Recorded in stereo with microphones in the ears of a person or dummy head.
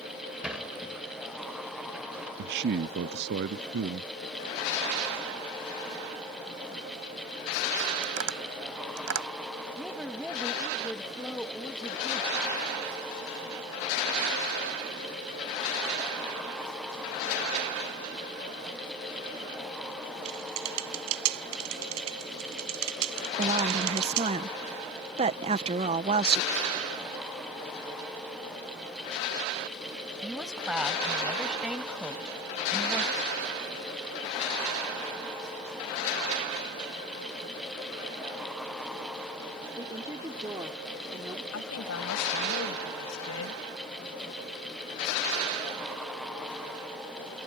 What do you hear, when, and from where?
0.4 s a sliding door: centre (ahead or behind)
2.4 s a man speaking: 50° right (ahead or behind)
8.0 s tapping: 90° right
9.8 s a woman speaking: 5° left (ahead or behind)
20.2 s typing on a keyboard: 75° right (ahead or behind)
23.4 s a woman speaking: 25° right (ahead or behind)
30.2 s a woman speaking: 5° right (ahead or behind)
39.8 s a woman speaking: 15° right (ahead or behind)
41.5 s a woman speaking: 85° left